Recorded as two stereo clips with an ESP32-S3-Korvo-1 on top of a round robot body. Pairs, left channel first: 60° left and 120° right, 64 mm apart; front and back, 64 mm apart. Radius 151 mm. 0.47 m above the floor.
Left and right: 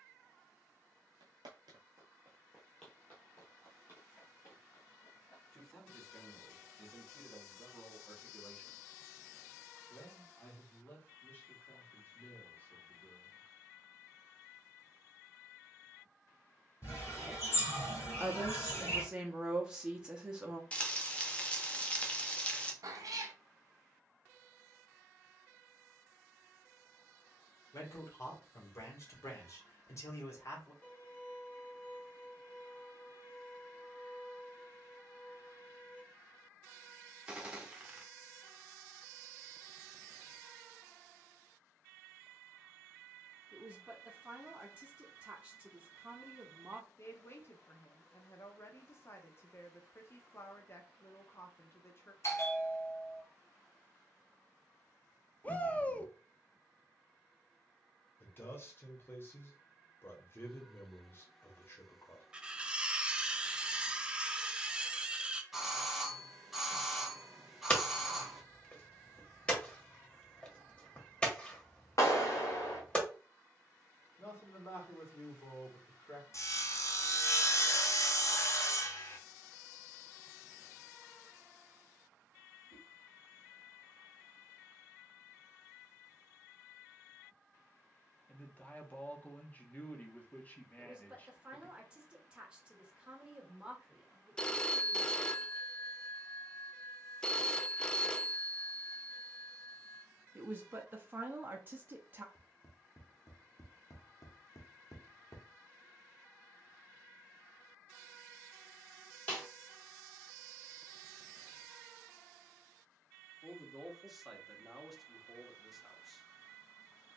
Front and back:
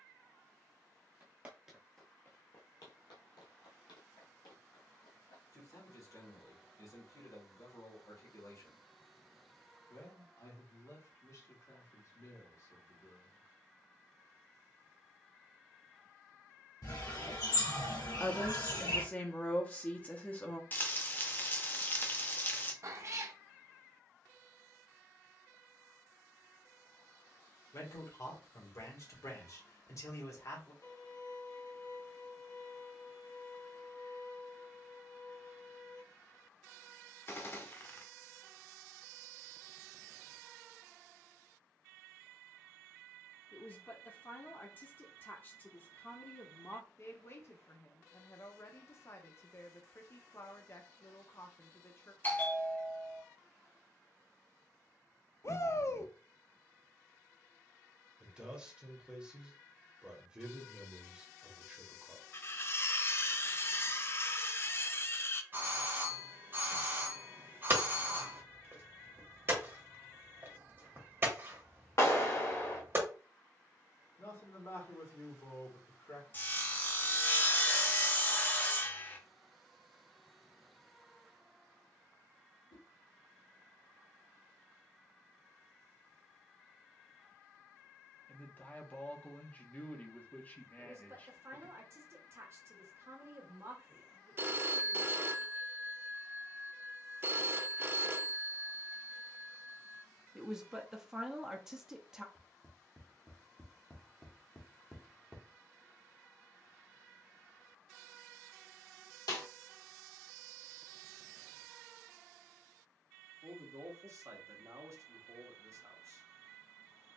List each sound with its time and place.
1.2 s footsteps: 120° right, 0.8 m; by 5.4 s 15° left, 1.9 m
5.5 s a man speaking: 25° right, 2 m
9.9 s a man speaking: 15° left, 2 m
16.8 s a bird: 10° left, 2 m
18.2 s a woman speaking: 50° right, 0.9 m
20.7 s frying: 10° left, 1.1 m
22.8 s a cat meowing: 145° right, 1.0 m
27.7 s a man speaking: 30° left, 2.0 m
30.8 s a violin: 10° left, 2 m
37.3 s a gunshot: 45° right, 1.1 m
43.5 s a woman speaking: 50° right, 1.0 m
47.0 s a woman speaking: 30° left, 0.9 m
52.2 s a bell: 50° left, 1.2 m
55.4 s a shout: 5° left, 0.9 m
58.2 s a man speaking: 110° left, 1.4 m
62.3 s cutlery clinking: 45° right, 0.6 m
65.5 s a doorbell: 155° left, 1.2 m
67.7 s hammering: 130° left, 1.6 m
72.0 s a clap: 30° left, 1.8 m
74.2 s a man speaking: 25° left, 2 m
76.3 s sawing: 50° left, 1.1 m
82.7 s a whoosh: 10° right, 1.8 m
88.3 s a man speaking: 25° left, 1.1 m
90.8 s a woman speaking: 170° left, 1.8 m
94.4 s a phone ringing: 135° left, 0.5 m
100.3 s a woman speaking: 110° right, 0.9 m
102.3 s tapping: 75° left, 1.1 m
109.3 s a snare drum: 10° right, 2 m
113.4 s a man speaking: 150° left, 1.3 m